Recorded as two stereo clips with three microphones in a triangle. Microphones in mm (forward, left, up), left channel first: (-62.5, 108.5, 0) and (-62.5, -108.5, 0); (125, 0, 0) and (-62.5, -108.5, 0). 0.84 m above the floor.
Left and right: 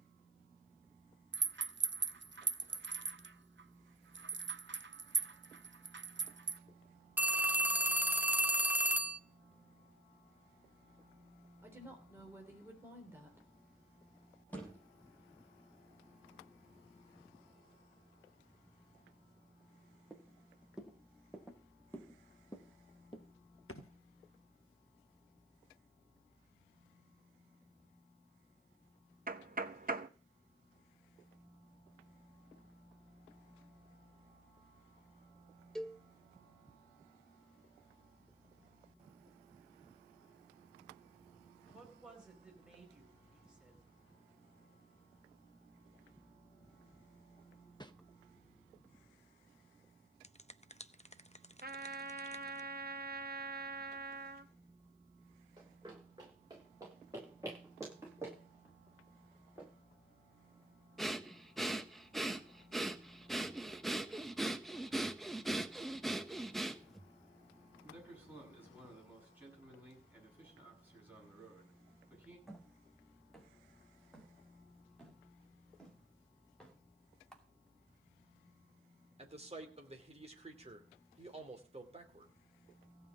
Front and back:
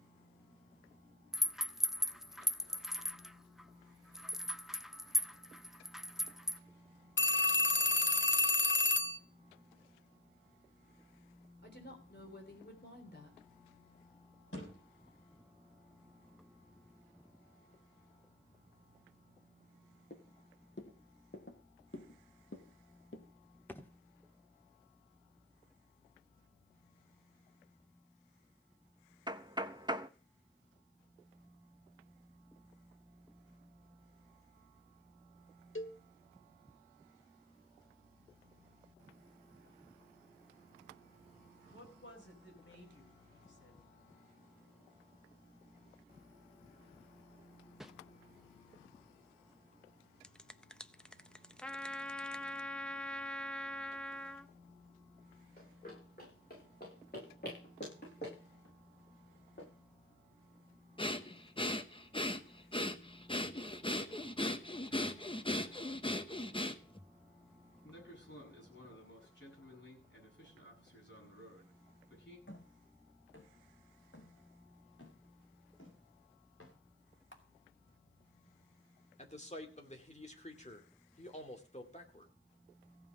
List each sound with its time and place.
1.3 s a rattle: 60° right, 0.6 m
7.2 s a phone ringing: 10° right, 0.8 m
11.6 s a woman speaking: 10° right, 3.5 m
14.5 s a thud: 10° left, 6 m
20.1 s footsteps: 10° right, 2.5 m; by 23.3 s 30° left, 1.7 m
23.7 s a thud: 110° left, 1.0 m
29.3 s knocking: 90° right, 0.8 m
35.8 s a cowbell: straight ahead, 1.1 m
41.7 s a woman speaking: 5° right, 4.5 m
47.8 s a whoosh: 125° left, 0.7 m
50.2 s a finger snap: 115° left, 0.5 m
51.6 s a trumpet: 55° right, 0.7 m
55.6 s running footsteps: 20° right, 9.5 m; by 59.7 s 5° right, 10 m
61.0 s breathing: straight ahead, 0.9 m
67.8 s a man speaking: 10° right, 8 m
72.5 s footsteps: straight ahead, 3 m
77.3 s a camera shutter: 5° left, 2.5 m
79.2 s a man speaking: 30° right, 2.5 m